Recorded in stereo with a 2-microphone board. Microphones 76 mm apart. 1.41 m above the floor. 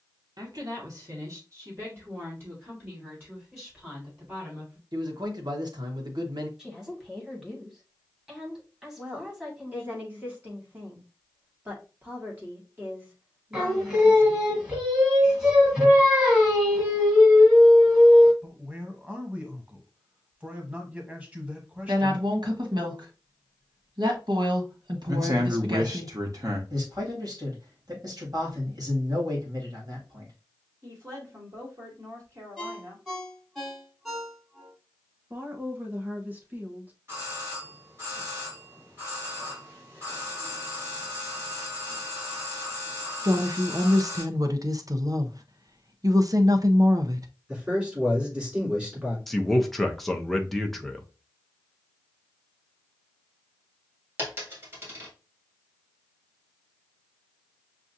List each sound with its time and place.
0.4 s a woman speaking: 60° right (ahead or behind), 1.3 m; by 4.8 s 25° right (ahead or behind), 4 m
4.9 s a man speaking: 65° right (ahead or behind), 1.1 m
6.6 s a woman speaking: 5° right (ahead or behind), 2.0 m
9.0 s a woman speaking: 25° right (ahead or behind), 1.7 m
13.5 s singing: 15° right (ahead or behind), 3 m
18.4 s a man speaking: 20° right (ahead or behind), 1.1 m
21.9 s a woman speaking: 80° right, 1.4 m
25.1 s a man speaking: 50° right (ahead or behind), 0.8 m
26.7 s a man speaking: 60° right (ahead or behind), 2.0 m
30.8 s a woman speaking: 40° right (ahead or behind), 2 m
32.6 s a ringtone: 5° right (ahead or behind), 1.2 m
35.3 s a woman speaking: 25° right (ahead or behind), 0.9 m
37.1 s a doorbell: 30° right (ahead or behind), 2.0 m
43.2 s a woman speaking: 50° right (ahead or behind), 0.6 m
47.5 s a man speaking: 20° right (ahead or behind), 3.5 m
49.3 s a man speaking: centre (ahead or behind), 0.7 m
54.2 s a dropped coin: 30° right (ahead or behind), 1.9 m